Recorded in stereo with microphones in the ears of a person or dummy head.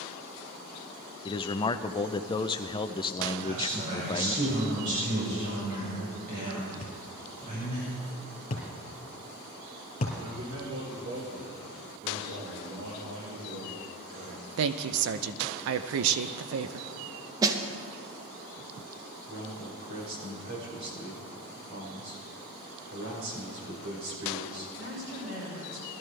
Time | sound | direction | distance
1.2 | a man speaking | 20° left (ahead or behind) | 0.6 m
3.4 | a man speaking | 50° right (ahead or behind) | 5 m
6.8 | a thud | 40° left (ahead or behind) | 3 m
10.2 | a man speaking | 50° right (ahead or behind) | 4.5 m
14.6 | a woman speaking | 75° right (ahead or behind) | 0.6 m
17.4 | a snare drum | 25° right (ahead or behind) | 1.0 m
19.3 | a man speaking | 80° right | 5 m
24.8 | a woman speaking | 55° right (ahead or behind) | 6.5 m